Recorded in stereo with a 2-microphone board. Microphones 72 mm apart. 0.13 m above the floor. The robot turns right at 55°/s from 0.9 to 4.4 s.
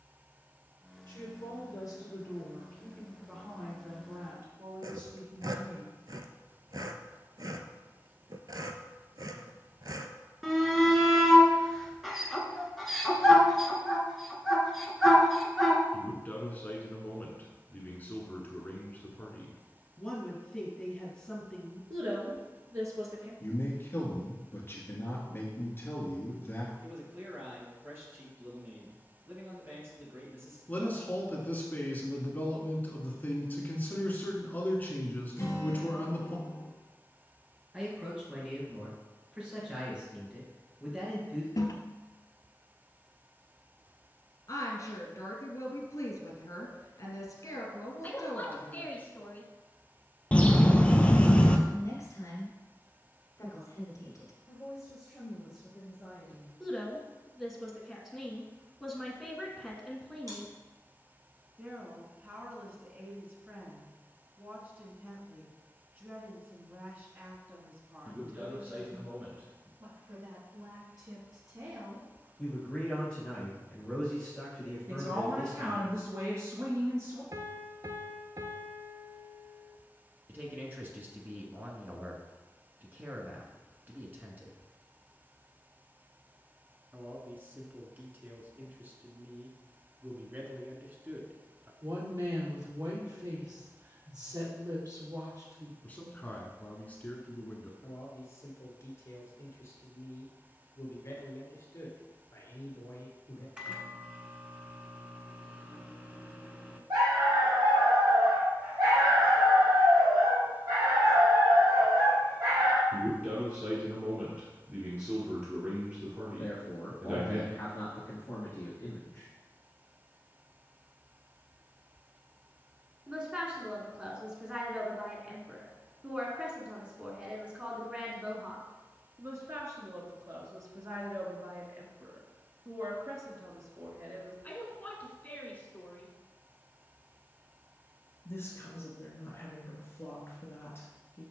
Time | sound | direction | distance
1.1 | a woman speaking | 70° left | 3 m
4.8 | sawing | 70° right (ahead or behind) | 0.5 m
10.4 | a shout | 5° right (ahead or behind) | 1.3 m
15.9 | a man speaking | 25° left (ahead or behind) | 1.3 m
20.0 | a woman speaking | 10° left (ahead or behind) | 1.4 m
21.9 | a woman speaking | 50° right (ahead or behind) | 2 m
23.4 | a man speaking | 30° left (ahead or behind) | 1.7 m
26.8 | a man speaking | 35° right (ahead or behind) | 2.5 m
30.7 | a man speaking | 25° left (ahead or behind) | 1.5 m
35.4 | a guitar | 35° left (ahead or behind) | 2.5 m
37.7 | a man speaking | 15° right (ahead or behind) | 2.5 m
41.6 | a toilet flushing | 60° left (ahead or behind) | 0.8 m
44.5 | a woman speaking | 50° left (ahead or behind) | 1.7 m
48.0 | a woman speaking | 25° left (ahead or behind) | 1.1 m
50.3 | a bird | 20° left (ahead or behind) | 0.6 m
51.7 | a woman speaking | 50° left (ahead or behind) | 2 m
54.5 | a woman speaking | centre (ahead or behind) | 2 m
56.6 | a woman speaking | centre (ahead or behind) | 1.2 m
60.3 | chewing | 55° right (ahead or behind) | 2.5 m
61.6 | a woman speaking | 25° right (ahead or behind) | 1.5 m
68.0 | a man speaking | 25° right (ahead or behind) | 1.6 m
69.8 | a woman speaking | 65° right (ahead or behind) | 3 m
72.4 | a man speaking | 10° left (ahead or behind) | 3 m
74.9 | a woman speaking | 40° right (ahead or behind) | 2.5 m
77.3 | a piano | 55° right (ahead or behind) | 0.5 m
80.3 | a man speaking | 25° right (ahead or behind) | 1.2 m
86.9 | a man speaking | 25° right (ahead or behind) | 1.2 m
91.8 | a woman speaking | 65° right (ahead or behind) | 2.5 m
95.8 | a man speaking | 20° left (ahead or behind) | 1.1 m
97.8 | a man speaking | 40° left (ahead or behind) | 1.8 m
103.6 | a microwave | 15° right (ahead or behind) | 1.0 m
106.9 | a dog barking | 75° right (ahead or behind) | 2.5 m
112.9 | a man speaking | 40° right (ahead or behind) | 1.6 m
116.4 | a man speaking | 35° left (ahead or behind) | 1.9 m
123.1 | a woman speaking | 15° right (ahead or behind) | 1.4 m
129.2 | a woman speaking | 45° right (ahead or behind) | 1.7 m
134.4 | a woman speaking | 25° left (ahead or behind) | 1.3 m
138.2 | a woman speaking | 35° left (ahead or behind) | 1.6 m